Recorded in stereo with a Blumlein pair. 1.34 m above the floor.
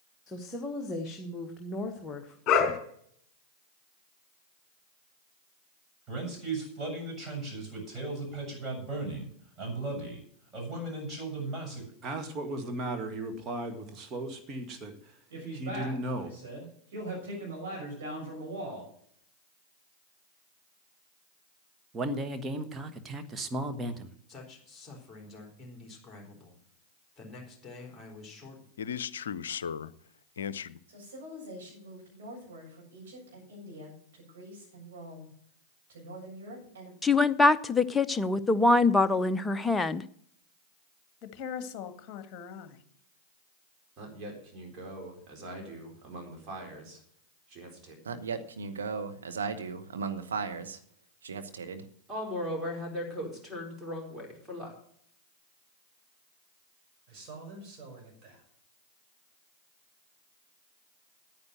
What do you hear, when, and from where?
0.3 s a woman speaking: 15° left, 1.5 m
2.5 s a dog barking: 30° left, 3 m
6.1 s a man speaking: 25° right, 7 m
12.0 s a man speaking: 30° right, 2 m
15.3 s a man speaking: 60° right, 6 m
21.9 s a man speaking: 20° right, 1.3 m
24.3 s a man speaking: 5° left, 4 m
28.8 s a man speaking: 65° left, 0.6 m
30.9 s a woman speaking: 60° right, 8 m
37.0 s a woman speaking: 10° left, 0.6 m
41.2 s a woman speaking: 35° left, 1.6 m
44.0 s a man speaking: 35° right, 4.5 m
48.0 s a man speaking: 70° right, 1.3 m
52.1 s a woman speaking: 10° right, 4.5 m
57.1 s a man speaking: 35° right, 6 m